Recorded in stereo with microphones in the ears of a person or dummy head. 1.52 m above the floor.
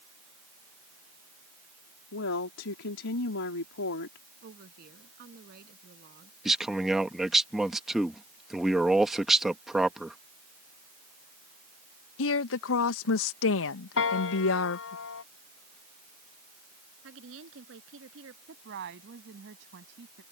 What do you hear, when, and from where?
2.1 s a woman speaking: 75° left (ahead or behind)
4.4 s a woman speaking: 55° right (ahead or behind)
6.5 s a man speaking: centre (ahead or behind)
12.2 s a woman speaking: 80° left
14.0 s a piano: 80° left
17.0 s a woman speaking: 75° right (ahead or behind)
18.5 s a woman speaking: 60° right (ahead or behind)